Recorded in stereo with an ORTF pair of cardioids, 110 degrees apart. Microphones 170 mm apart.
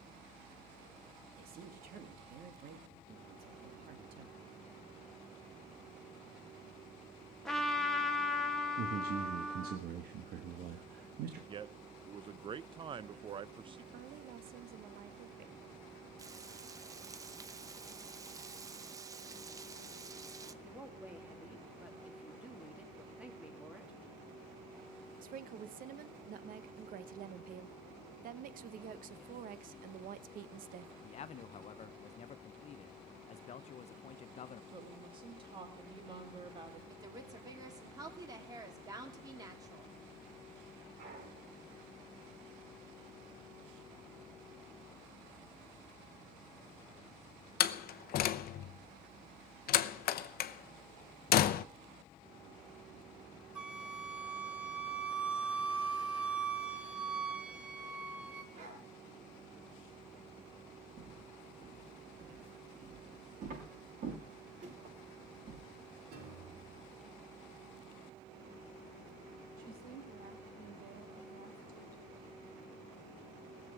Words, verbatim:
They seem determined to bear it bravely. It's a little hard to tell. With his usual consideration for his wife, Mister Yet it was a great time before I perceived early lessons in the life of faith. It won't weigh heavy, but if you do read it, you'll thank me for it. Sprinkle with cinnamon, nutmeg, and grated lemon peel. Then mix with the yolks of four eggs and the whites beaten stiff. The avenue, however, was never completed, as Belcher was appointed governor. But we mustn't talk any longer about it. If the roots are vigorous and healthy, the hair is bound to be natural.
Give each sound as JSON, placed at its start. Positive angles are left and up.
{"t": 1.3, "sound": "a woman speaking", "azimuth_deg": -65, "distance_m": 2.5}
{"t": 7.5, "sound": "a trumpet", "azimuth_deg": 5, "distance_m": 1.7}
{"t": 8.8, "sound": "a man speaking", "azimuth_deg": -65, "distance_m": 1.4}
{"t": 11.5, "sound": "a man speaking", "azimuth_deg": -30, "distance_m": 0.6}
{"t": 13.9, "sound": "a woman speaking", "azimuth_deg": -60, "distance_m": 0.9}
{"t": 16.2, "sound": "frying", "azimuth_deg": -20, "distance_m": 0.8}
{"t": 20.6, "sound": "a woman speaking", "azimuth_deg": -5, "distance_m": 2.5}
{"t": 25.2, "sound": "a woman speaking", "azimuth_deg": -55, "distance_m": 1.0}
{"t": 31.1, "sound": "a man speaking", "azimuth_deg": 45, "distance_m": 0.6}
{"t": 34.7, "sound": "a woman speaking", "azimuth_deg": -30, "distance_m": 3.5}
{"t": 36.9, "sound": "a woman speaking", "azimuth_deg": -20, "distance_m": 3.0}
{"t": 41.0, "sound": "a clunk", "azimuth_deg": -60, "distance_m": 4.5}
{"t": 47.6, "sound": "a door slam", "azimuth_deg": 65, "distance_m": 0.8}
{"t": 53.5, "sound": "a flute", "azimuth_deg": -5, "distance_m": 1.7}
{"t": 58.5, "sound": "a dog barking", "azimuth_deg": -50, "distance_m": 5.0}
{"t": 61.0, "sound": "footsteps", "azimuth_deg": -60, "distance_m": 6.0}
{"t": 66.1, "sound": "a piano", "azimuth_deg": -70, "distance_m": 5.5}
{"t": 69.6, "sound": "a woman speaking", "azimuth_deg": -60, "distance_m": 4.5}